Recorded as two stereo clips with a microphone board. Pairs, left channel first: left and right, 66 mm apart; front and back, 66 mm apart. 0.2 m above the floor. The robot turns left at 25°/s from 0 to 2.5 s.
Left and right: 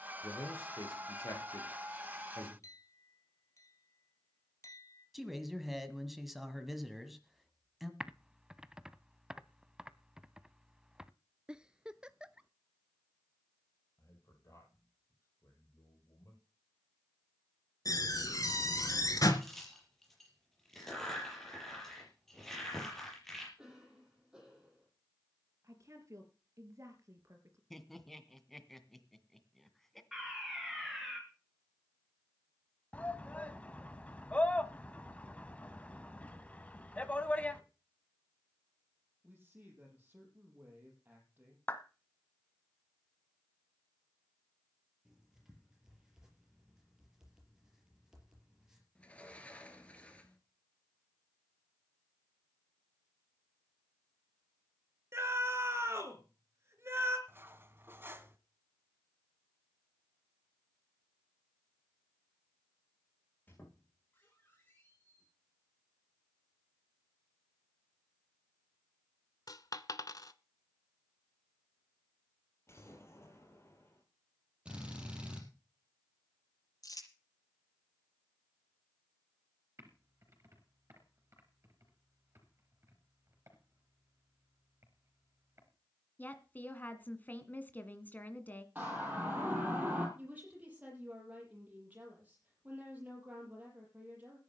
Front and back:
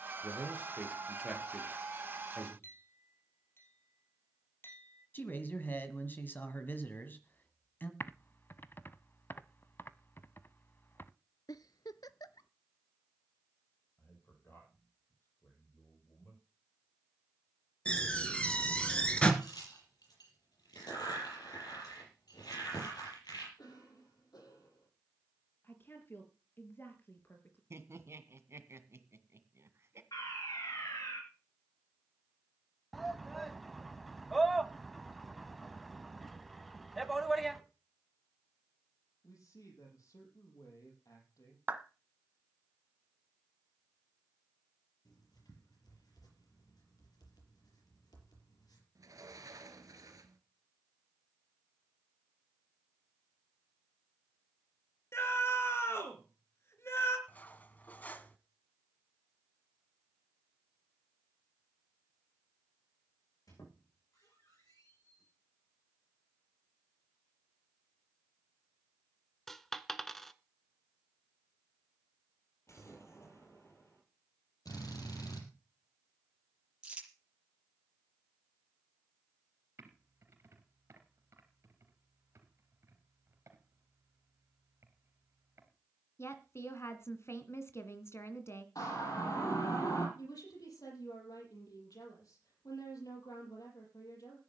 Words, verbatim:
The horse face contracted as She raised her head when she saw her visitors, and "I had forgotten," exclaimed the old woman. I can't feel exactly perfect. We see that a certain way of acting No! Yet Theo had some faint misgivings during the day. You wish it to be said you are right in being jealous, when there is no ground whatever for your jealousy.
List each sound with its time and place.
0.2 s a man speaking: 125° left, 4.5 m; by 2.5 s 70° left, 4.5 m
2.6 s a clink: 55° left, 3 m
5.1 s a man speaking: 10° right, 1.4 m
8.0 s typing on a keyboard: 20° right, 0.5 m
11.5 s a giggle: 15° right, 0.5 m
14.0 s a man speaking: 55° left, 7.5 m
17.9 s a door slam: 70° left, 2.5 m
19.4 s a crack: 5° left, 6.5 m
23.6 s a cough: 10° right, 8.5 m
25.6 s a woman speaking: 55° right, 3.5 m
27.7 s laughter: 175° left, 1.8 m
30.1 s a fire alarm: 5° right, 4.5 m
32.9 s a shout: 90° left, 1.1 m
39.2 s a man speaking: 30° right, 6 m
41.7 s a clap: 130° left, 1.4 m
45.0 s writing: 10° right, 5 m
49.0 s a sliding door: 160° left, 2 m
55.1 s a scream: 45° right, 3.5 m
57.3 s cutlery clinking: 55° right, 1.1 m
63.5 s a squeak: 25° left, 9.5 m
69.5 s a dropped coin: 85° left, 0.7 m
72.7 s an explosion: 40° left, 4 m
74.7 s a drill: 15° right, 4 m
76.8 s crumpling: 105° left, 6 m
79.8 s typing on a keyboard: 135° right, 4 m
86.2 s a woman speaking: 35° left, 1.7 m
88.8 s a siren: 30° right, 7 m
90.2 s a woman speaking: 25° right, 7 m